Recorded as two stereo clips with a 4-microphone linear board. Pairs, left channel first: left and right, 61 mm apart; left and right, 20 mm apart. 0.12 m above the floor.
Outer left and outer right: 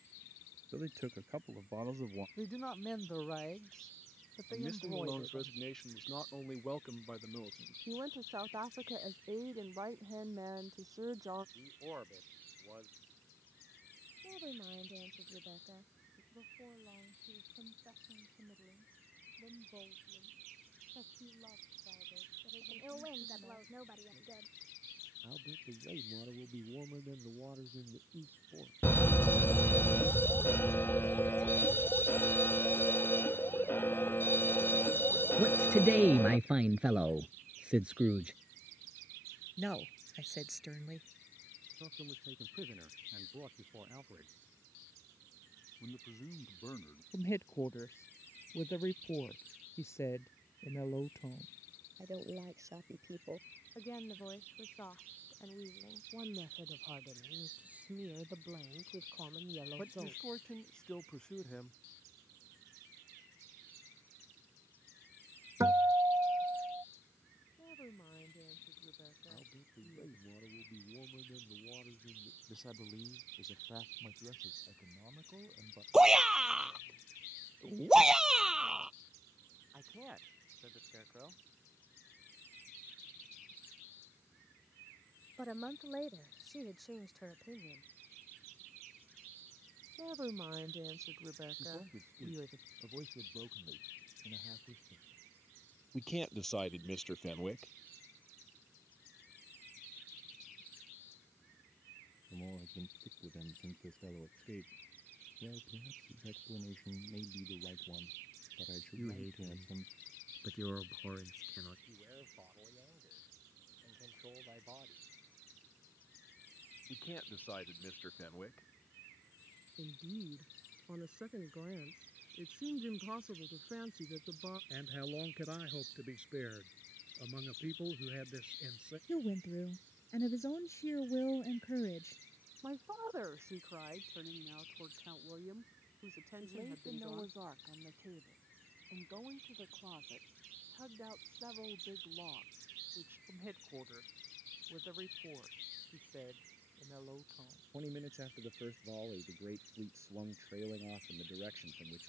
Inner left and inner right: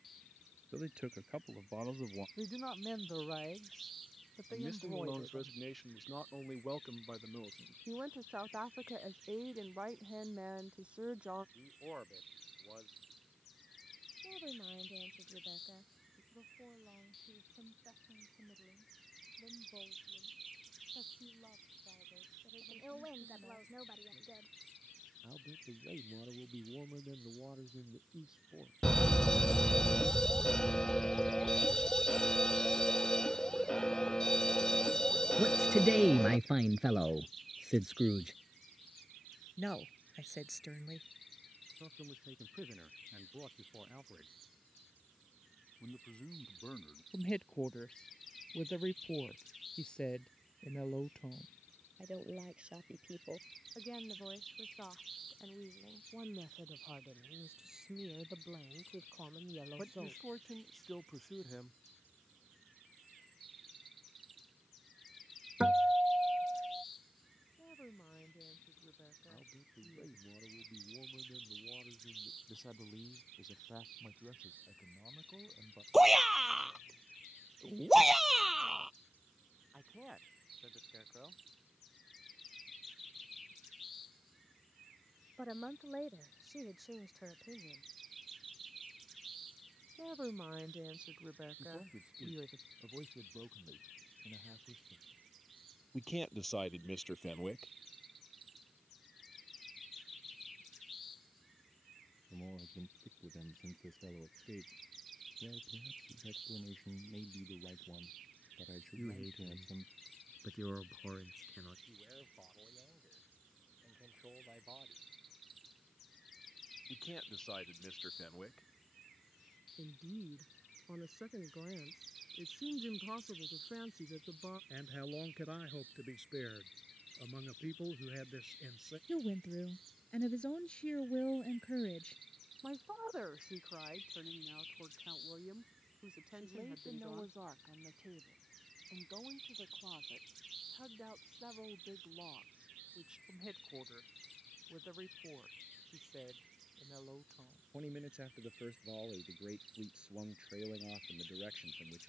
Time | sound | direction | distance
0.7 | a man speaking | 45° right (ahead or behind) | ?
2.4 | a man speaking | 10° left (ahead or behind) | ?
4.5 | a man speaking | 5° left (ahead or behind) | ?
7.9 | a woman speaking | 70° right (ahead or behind) | ?
11.6 | a man speaking | 35° right (ahead or behind) | ?
14.2 | a woman speaking | 55° right (ahead or behind) | ?
16.3 | a woman speaking | 35° right (ahead or behind) | ?
22.6 | a woman speaking | 25° right (ahead or behind) | ?
25.2 | a man speaking | 30° right (ahead or behind) | ?
28.8 | a fire alarm | 35° left (ahead or behind) | ?
35.4 | a man speaking | 20° right (ahead or behind) | ?
39.6 | a woman speaking | centre (ahead or behind) | ?
41.8 | a man speaking | 50° right (ahead or behind) | ?
45.8 | a man speaking | 60° left (ahead or behind) | ?
47.1 | a woman speaking | 50° left (ahead or behind) | ?
52.0 | a woman speaking | 60° right (ahead or behind) | ?
53.8 | a woman speaking | 45° left (ahead or behind) | ?
56.1 | a woman speaking | 25° right (ahead or behind) | ?
59.8 | a man speaking | 10° left (ahead or behind) | ?
65.6 | a guitar | 50° right (ahead or behind) | ?
67.6 | a woman speaking | 75° left (ahead or behind) | ?
69.3 | a man speaking | 80° left | ?
72.5 | a man speaking | 5° right (ahead or behind) | ?
74.0 | a man speaking | 65° right (ahead or behind) | ?
75.9 | a shout | 10° right (ahead or behind) | ?
79.7 | a man speaking | 15° right (ahead or behind) | ?
85.4 | a woman speaking | centre (ahead or behind) | ?
90.0 | a woman speaking | 55° right (ahead or behind) | ?
91.6 | a man speaking | 45° right (ahead or behind) | ?
95.9 | a man speaking | 5° left (ahead or behind) | ?
102.3 | a man speaking | 15° left (ahead or behind) | ?
109.0 | a man speaking | 5° left (ahead or behind) | ?
111.9 | a man speaking | 45° right (ahead or behind) | ?
116.9 | a man speaking | 30° left (ahead or behind) | ?
119.8 | a woman speaking | 15° right (ahead or behind) | ?
124.7 | a man speaking | 15° right (ahead or behind) | ?
129.1 | a woman speaking | 55° left (ahead or behind) | ?
132.6 | a woman speaking | 50° right (ahead or behind) | ?
136.3 | a woman speaking | 40° right (ahead or behind) | ?
143.3 | a woman speaking | 25° right (ahead or behind) | ?
147.7 | a man speaking | 50° right (ahead or behind) | ?